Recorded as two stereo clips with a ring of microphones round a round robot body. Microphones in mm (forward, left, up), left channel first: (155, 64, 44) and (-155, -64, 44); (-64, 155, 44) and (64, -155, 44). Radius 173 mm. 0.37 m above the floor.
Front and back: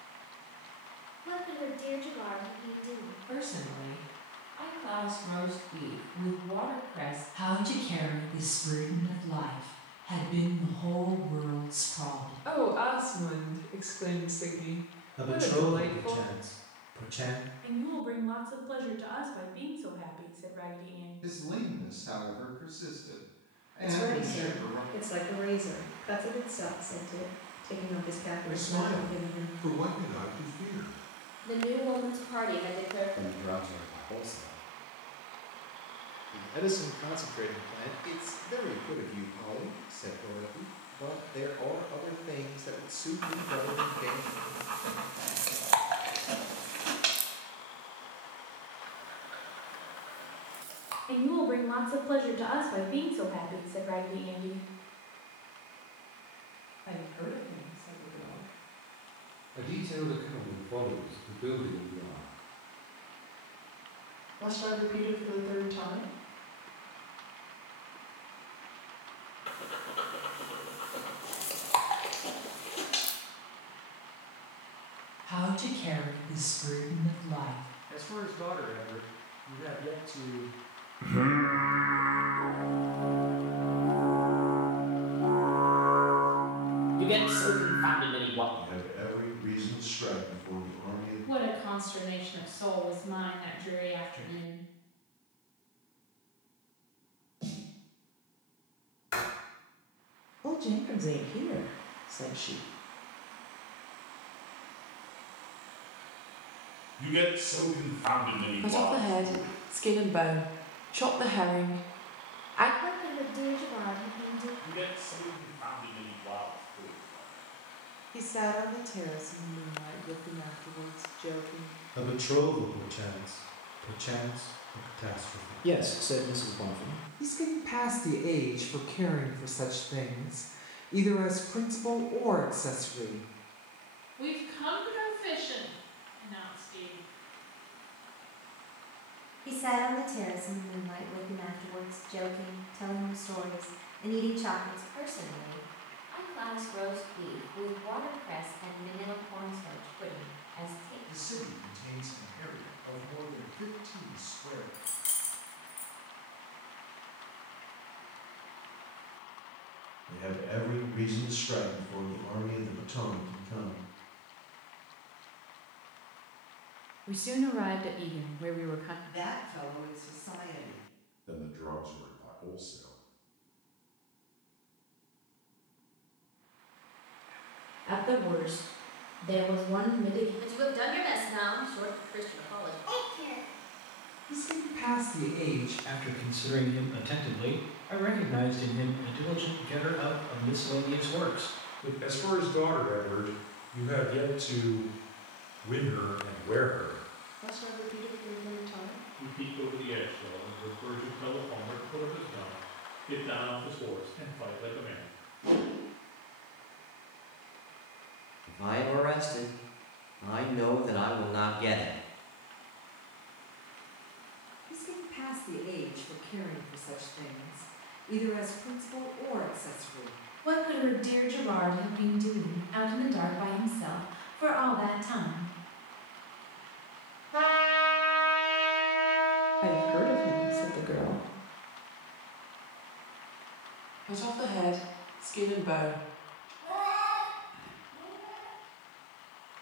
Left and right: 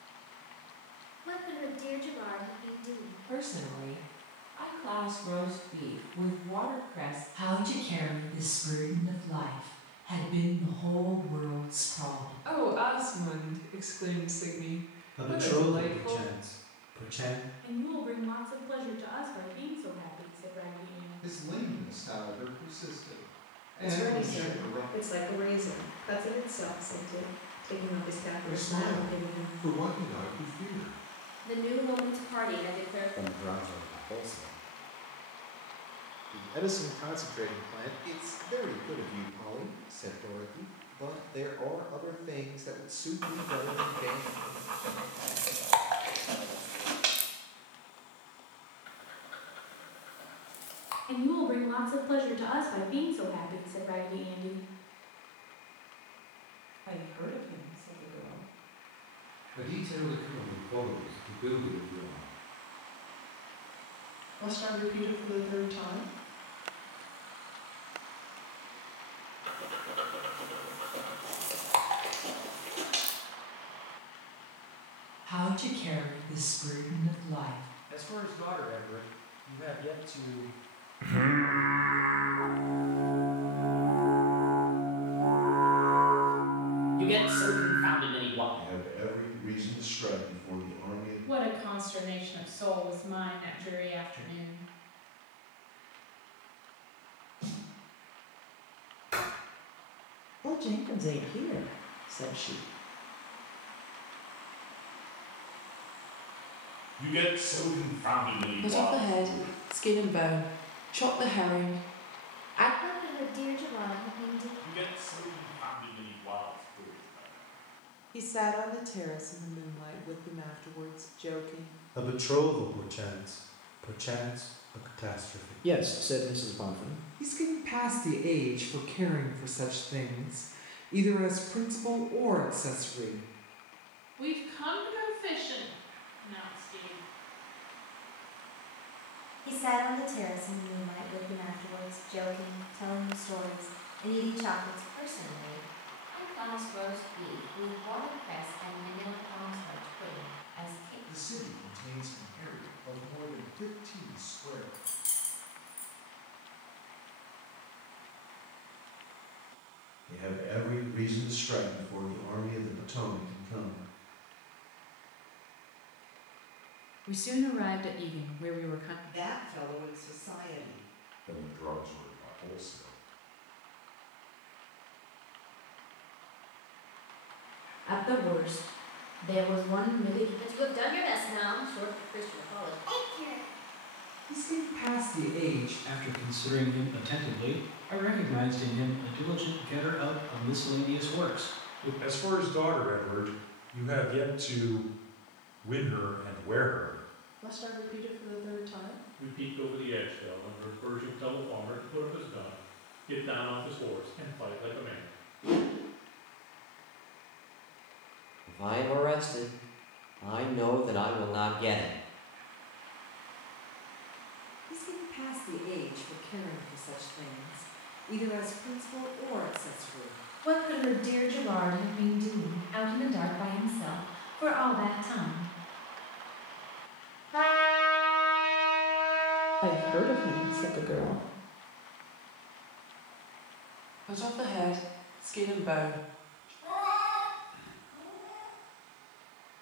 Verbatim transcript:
What could have Deirdregar make you do? Personally, I class roast beef with watercress. How to carry this burden of life had been the whole world's problem. Oh, Asmund, exclaimed Signy. A betrothal, perchance. Perchance. And you will bring lots of pleasure to us by being so happy, said Raggedy Ann. His lameness, however, persisted. It's ready, sir. It's like a razor. Cuts it itself, said Tib, taking off his cap and smiling at him. For what did I do fear? The new woman's party had declared from Toronto also. The Edison concentrating plant. It's very good of you, Polly, said Dorothy, but there are other things that would suit me better than band. And you will bring lots of pleasure to us by being so happy, said Raggedy Andy. I've heard of him, said the girl. A detailed account follows the building of the ark. Must I repeat it for the third time? How to carry this burden of life. As for his daughter, Edward, you have yet to... You get so confounded that he what? You have every reason to strike before the army of... What a consternation of soul was mine that dreary afternoon. Well, Jenkins ain't here, said she. You get so confounded that he what? Cut off the head, skin and bone. Chop the herring. I heard that Deirdregar had been doing. You get so confounded that he was. He sat on the terrace in the moonlight with them afterwards, joking. A betrothal, perchance. Perchance, a catastrophe. Yes, said Missus Bonfim. He's getting past the age for caring for such things, either as principal or accessory. We've come to go fishing, announced Steve. He sat on the terrace in the moonlight with him afterwards, joking, telling him stories, and eating chocolates. Personally, I class roast beef with watercress and vanilla cornstarch pudding as cake. The city contains an area of more than fifteen square. They have every reason to strike before the army of the Potomac can come. We soon arrived at Egan, where we were coming. That fellow in society. And the drugs were by wholesale. At the worst, there was one mitigating. Miss Whip, done your best now. Short of Christian college. He's getting past the age. After considering him attentively, I recognized in him a diligent getter up of miscellaneous works. As for his daughter, Edward, you have yet to win her and wear her. Must I repeat it for the third time? Repeat over the eggshell and refer to tell the farmer to put up his gun, get down off his horse, and fight like a man. If I am arrested, I know that I will not get it. He's getting past the age for caring for such things, either as principal or accessory. What could her dear Gerard have been doing out in the dark by himself for all that time? I've heard of him, said the girl. Cut off the head, skin and bone.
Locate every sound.
1.2 s a woman speaking: 85° left, 1.4 m
3.3 s a woman speaking: 90° right, 2 m
7.3 s a woman speaking: 65° right, 3.5 m
12.4 s a woman speaking: 60° right, 1.8 m
15.2 s a man speaking: 85° right, 3.5 m
17.6 s a woman speaking: 115° right, 1.5 m
21.2 s a man speaking: 110° right, 2 m
23.8 s a woman speaking: 80° left, 1.5 m
28.5 s a man speaking: straight behind, 1.2 m
31.4 s a woman speaking: 90° left, 1.4 m
33.2 s a man speaking: 40° left, 0.9 m
36.3 s a man speaking: straight ahead, 0.8 m
38.0 s a man speaking: 20° right, 1.1 m
43.2 s breathing: 110° right, 0.5 m
48.9 s breathing: 145° left, 1.0 m
51.1 s a woman speaking: 105° left, 1.8 m
56.9 s a woman speaking: 30° right, 1.5 m
59.5 s a man speaking: 90° right, 1.7 m
64.4 s a woman speaking: 125° left, 2.5 m
69.5 s breathing: 25° right, 0.7 m
75.3 s a woman speaking: 80° right, 1.7 m
77.9 s a man speaking: 110° left, 2.5 m
81.0 s singing: 80° right, 0.7 m
87.0 s a man speaking: 90° right, 1.6 m
88.5 s a man speaking: 105° right, 3 m
91.2 s a woman speaking: 20° right, 2 m
97.4 s a snare drum: 80° right, 0.8 m
99.1 s writing: 5° right, 1.6 m
100.4 s a woman speaking: 85° left, 0.9 m
107.0 s a man speaking: 130° right, 2.5 m
108.6 s a woman speaking: 130° left, 1.0 m
112.8 s a woman speaking: 85° left, 0.9 m
114.6 s a man speaking: 125° left, 2 m
118.1 s a woman speaking: 65° left, 0.8 m
122.0 s a man speaking: 35° left, 1.4 m
125.6 s a man speaking: 15° left, 0.9 m
127.2 s a woman speaking: 45° right, 0.9 m
134.2 s a woman speaking: 95° right, 3 m
139.4 s a woman speaking: 115° left, 2.5 m
144.9 s a woman speaking: 75° right, 2.5 m
151.1 s a man speaking: straight behind, 2.5 m
154.7 s keys jangling: 35° left, 1.1 m
160.1 s a man speaking: 45° right, 3.5 m
167.1 s a woman speaking: 120° left, 0.9 m
169.1 s a woman speaking: 30° right, 3 m
171.3 s a man speaking: 145° left, 2.5 m
177.9 s a woman speaking: 150° left, 1.5 m
180.4 s a woman speaking: 175° left, 1.6 m
182.9 s a child speaking: 60° right, 1.7 m
184.3 s a woman speaking: 80° right, 2 m
185.8 s a man speaking: 60° right, 2 m
192.0 s a man speaking: 20° right, 1.6 m
197.4 s a woman speaking: 20° right, 1.4 m
199.2 s a man speaking: 70° right, 3.5 m
205.4 s a whoosh: 160° right, 2.0 m
208.5 s a man speaking: 50° left, 1.0 m
214.7 s a woman speaking: 60° left, 1.2 m
220.4 s a woman speaking: 160° right, 2.5 m
227.3 s a trumpet: 165° left, 2.5 m
229.6 s a woman speaking: 45° left, 0.9 m
234.1 s a woman speaking: 20° left, 1.6 m
236.6 s a cat meowing: 135° left, 1.4 m